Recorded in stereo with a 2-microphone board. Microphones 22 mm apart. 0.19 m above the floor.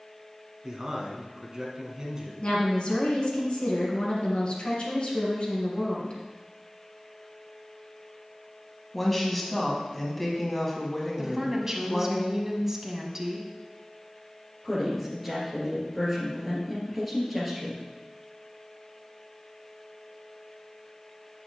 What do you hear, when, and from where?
0.6 s a man speaking: 30° right (ahead or behind), 1.6 m
2.4 s a woman speaking: 50° left (ahead or behind), 2.5 m
8.9 s a woman speaking: 5° left (ahead or behind), 1.4 m
11.2 s a woman speaking: 20° right (ahead or behind), 1.0 m
14.6 s a woman speaking: 5° left (ahead or behind), 3 m